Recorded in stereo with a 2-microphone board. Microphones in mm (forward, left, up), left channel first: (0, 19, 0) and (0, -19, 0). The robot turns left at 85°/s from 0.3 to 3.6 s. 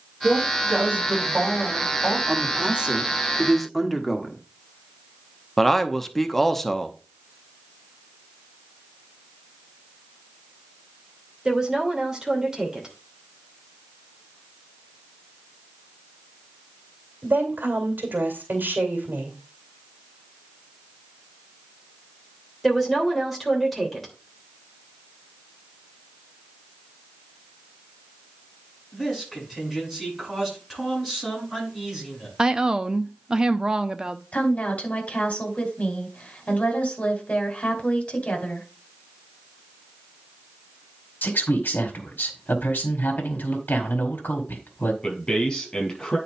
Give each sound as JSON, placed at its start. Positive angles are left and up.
{"t": 0.2, "sound": "a woman speaking", "azimuth_deg": -75, "distance_m": 4.5}
{"t": 2.3, "sound": "a man speaking", "azimuth_deg": -65, "distance_m": 1.4}
{"t": 5.6, "sound": "a man speaking", "side_deg": 5, "distance_m": 0.8}
{"t": 11.4, "sound": "a woman speaking", "side_deg": -20, "distance_m": 2.5}
{"t": 17.2, "sound": "a woman speaking", "side_deg": -70, "distance_m": 2.5}
{"t": 22.6, "sound": "a woman speaking", "side_deg": 0, "distance_m": 3.0}
{"t": 28.9, "sound": "a man speaking", "side_deg": -5, "distance_m": 7.5}
{"t": 32.4, "sound": "a woman speaking", "side_deg": -20, "distance_m": 0.6}
{"t": 34.3, "sound": "a woman speaking", "side_deg": 40, "distance_m": 2.5}
{"t": 41.2, "sound": "a man speaking", "side_deg": 65, "distance_m": 1.7}
{"t": 45.0, "sound": "a man speaking", "side_deg": 25, "distance_m": 6.0}